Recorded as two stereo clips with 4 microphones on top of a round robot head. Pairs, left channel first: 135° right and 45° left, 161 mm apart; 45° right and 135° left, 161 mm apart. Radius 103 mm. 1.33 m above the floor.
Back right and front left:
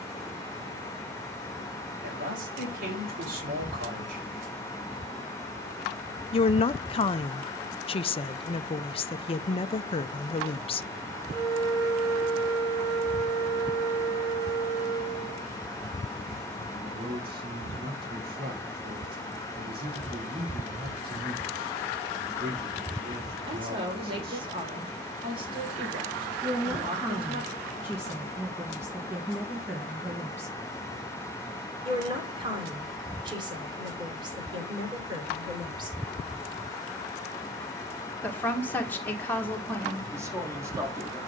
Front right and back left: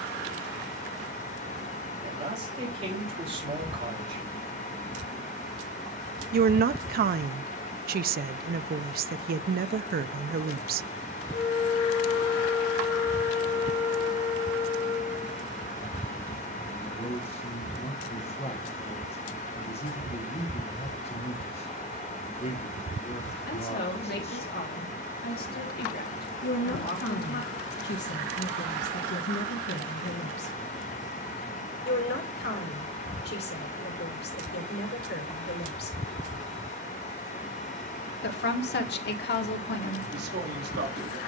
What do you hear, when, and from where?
2.0 s a man speaking: 85° left, 4.5 m
6.3 s a woman speaking: 165° left, 0.5 m
11.3 s a flute: 20° right, 4.5 m
16.7 s a man speaking: 10° left, 3.5 m
23.5 s a woman speaking: 15° right, 3.5 m
26.4 s a woman speaking: 35° right, 1.5 m
31.8 s a woman speaking: 20° right, 4.5 m
38.2 s a woman speaking: 55° right, 1.8 m
40.1 s a man speaking: 120° left, 3.5 m